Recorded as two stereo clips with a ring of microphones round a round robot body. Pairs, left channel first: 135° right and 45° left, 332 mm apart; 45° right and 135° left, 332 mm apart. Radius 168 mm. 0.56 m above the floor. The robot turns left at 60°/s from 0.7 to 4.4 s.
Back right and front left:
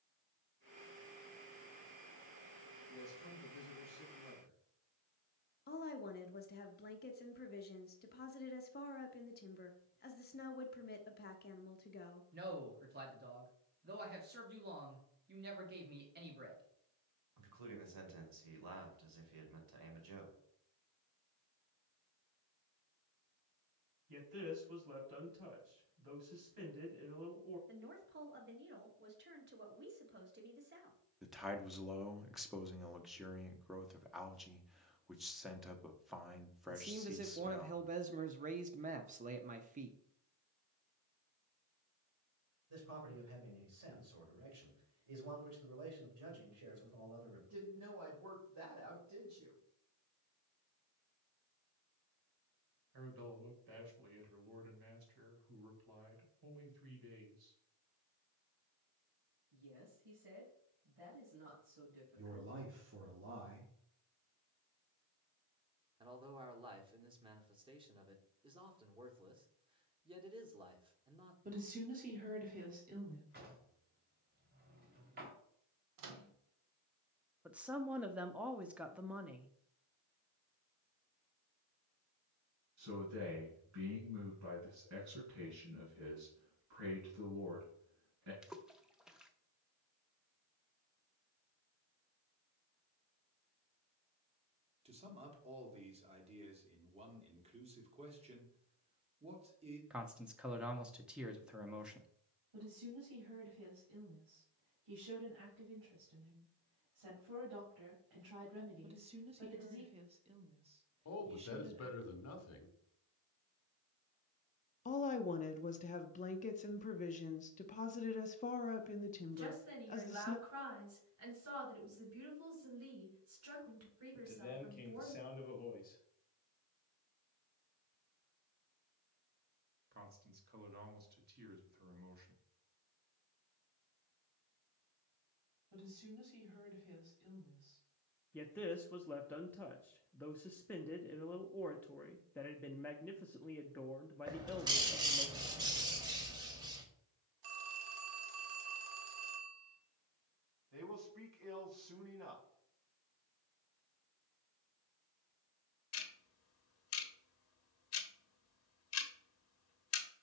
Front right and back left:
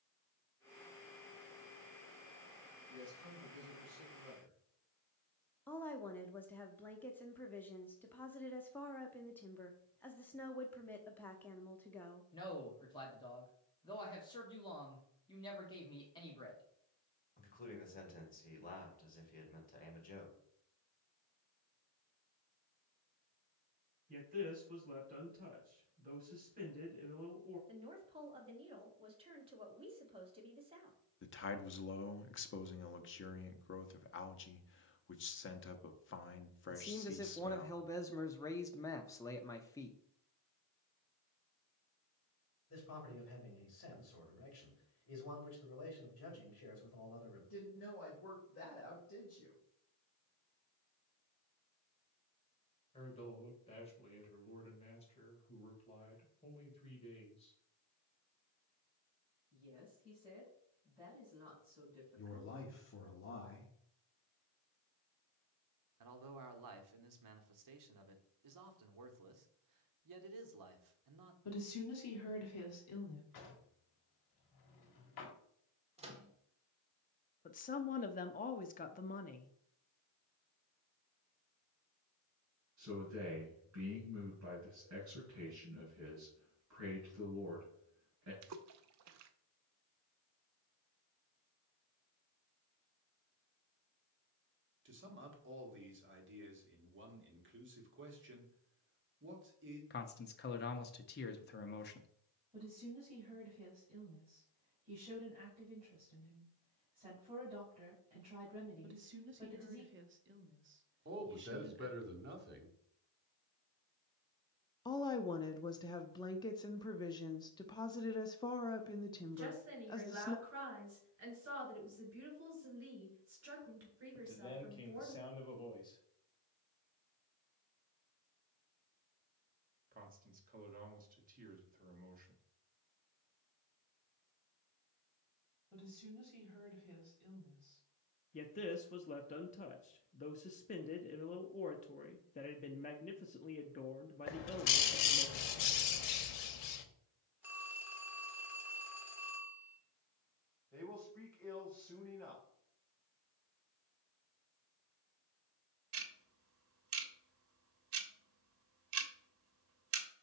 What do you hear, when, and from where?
2.9 s a man speaking: 135° left, 4 m; by 4.5 s 45° left, 4 m
5.7 s a woman speaking: 125° right, 0.9 m
12.3 s a man speaking: 20° left, 1.4 m
17.4 s a man speaking: 20° left, 1.9 m
24.1 s a man speaking: 70° left, 3.5 m
27.7 s a woman speaking: 75° left, 1.4 m
31.2 s a man speaking: 45° right, 0.8 m
36.7 s a man speaking: 20° left, 0.6 m
42.7 s a man speaking: 5° left, 3 m
47.5 s a woman speaking: 20° left, 2.5 m
52.9 s a man speaking: 25° left, 2.5 m
59.5 s a woman speaking: 50° left, 4 m
62.2 s a man speaking: straight ahead, 1.3 m
66.0 s a man speaking: 120° left, 1.1 m
71.5 s a woman speaking: 15° right, 1.7 m
73.3 s a drawer: 20° right, 1.6 m
76.0 s a microwave: 65° left, 1.1 m
77.5 s a woman speaking: 35° right, 0.6 m
82.8 s a man speaking: 85° left, 3.5 m
88.4 s a splash: 135° left, 0.6 m
94.8 s a man speaking: 105° left, 1.4 m
99.9 s a man speaking: 40° right, 0.7 m
102.5 s a woman speaking: 60° left, 3 m
108.8 s a woman speaking: 105° left, 0.9 m
111.0 s a man speaking: 170° right, 1.2 m
114.8 s a woman speaking: 105° right, 0.6 m
119.4 s a woman speaking: 85° left, 4.5 m
124.1 s a man speaking: 105° right, 1.3 m
129.9 s a man speaking: 85° left, 1.2 m
135.7 s a woman speaking: 40° left, 4 m
138.3 s a man speaking: 60° right, 0.6 m
144.3 s a bird: 35° right, 0.8 m
147.4 s a phone ringing: 50° left, 1.3 m
150.7 s a man speaking: 40° left, 3 m
155.9 s ticking: straight behind, 1.0 m